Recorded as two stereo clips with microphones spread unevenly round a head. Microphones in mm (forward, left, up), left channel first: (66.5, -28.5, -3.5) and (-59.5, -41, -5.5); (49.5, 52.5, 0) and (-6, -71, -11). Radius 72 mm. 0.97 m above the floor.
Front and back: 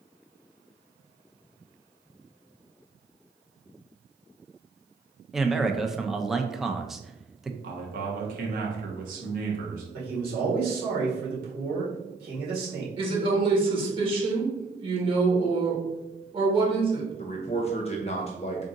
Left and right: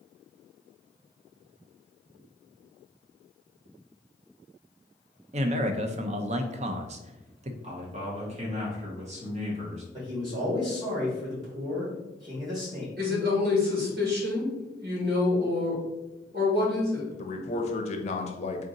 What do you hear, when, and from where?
5.3 s a man speaking: 85° right, 0.5 m
7.6 s a man speaking: 165° right, 1.3 m
9.9 s a man speaking: straight behind, 2 m
13.0 s a woman speaking: 130° right, 1.6 m
17.2 s a man speaking: 35° left, 0.7 m